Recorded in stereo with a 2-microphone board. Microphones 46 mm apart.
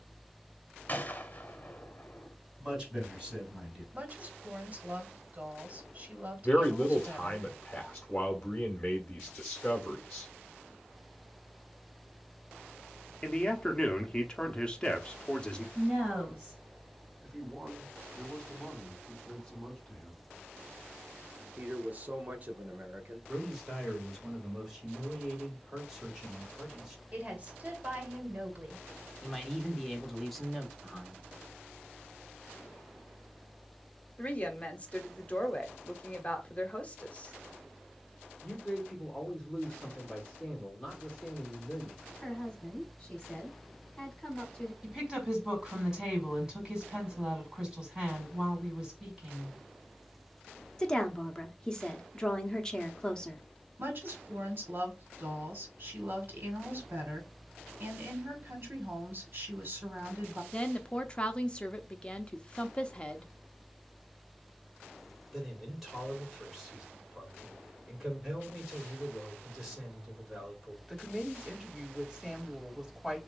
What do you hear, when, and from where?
0.9 s a gunshot: 35° left (ahead or behind), 1.2 m
2.6 s a man speaking: 15° right (ahead or behind), 3.5 m
3.9 s a woman speaking: 30° right (ahead or behind), 2 m
6.4 s a man speaking: 10° left (ahead or behind), 1.5 m
13.2 s a man speaking: 20° left (ahead or behind), 0.9 m
15.8 s a woman speaking: 5° right (ahead or behind), 2.5 m
17.2 s a man speaking: 5° left (ahead or behind), 3.5 m
21.6 s a man speaking: 35° right (ahead or behind), 0.9 m
23.3 s a man speaking: 5° right (ahead or behind), 2 m
27.1 s a woman speaking: 30° right (ahead or behind), 2 m
29.2 s a man speaking: 5° left (ahead or behind), 1.3 m
34.2 s a woman speaking: 30° left (ahead or behind), 1.2 m
38.4 s a man speaking: 10° left (ahead or behind), 1.7 m
42.2 s a woman speaking: 20° left (ahead or behind), 1.9 m
44.8 s a woman speaking: 15° right (ahead or behind), 4 m
50.8 s a woman speaking: 15° left (ahead or behind), 1.0 m
53.8 s a woman speaking: 45° right (ahead or behind), 1.8 m
60.5 s a woman speaking: 25° left (ahead or behind), 0.7 m
65.3 s a man speaking: 5° right (ahead or behind), 2.5 m
70.9 s a woman speaking: 10° right (ahead or behind), 2.5 m